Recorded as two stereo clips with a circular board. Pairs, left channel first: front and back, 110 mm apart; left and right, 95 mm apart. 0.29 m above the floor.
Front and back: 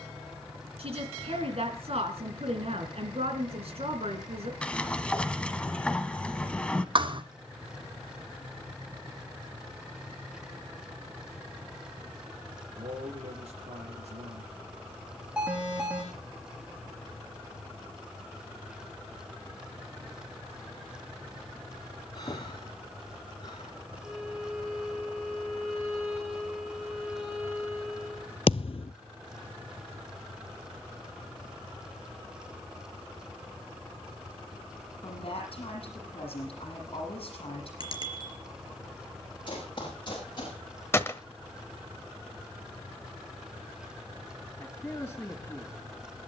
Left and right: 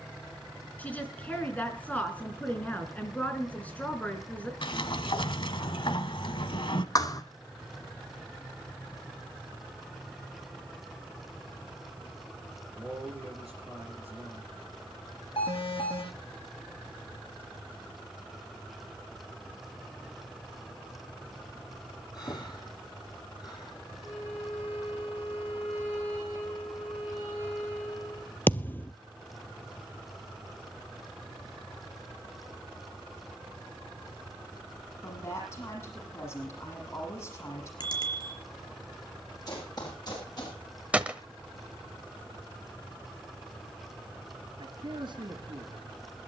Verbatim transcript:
She just carried that sauce and pudding out and brought in some strawberry preserve. Old lady's crying as well. From that time to the present, I have always tried to... I carelessly appeared.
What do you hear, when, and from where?
0.8 s a woman speaking: 165° left, 4 m
4.6 s a sliding door: 80° left, 1.2 m
7.0 s a thud: 140° left, 1.2 m
12.7 s a man speaking: 175° right, 6.5 m
15.4 s an alarm: 100° left, 9.5 m
22.1 s breathing: 50° left, 4 m
24.0 s a violin: 90° left, 9 m
28.5 s a thud: 20° left, 0.6 m
35.0 s a woman speaking: 35° left, 9.5 m
37.8 s a bicycle bell: 130° left, 4 m
39.5 s running footsteps: 45° left, 9 m; by 40.6 s 50° left, 9.5 m
40.9 s a gunshot: 30° right, 1.1 m
44.6 s a man speaking: 70° right, 2 m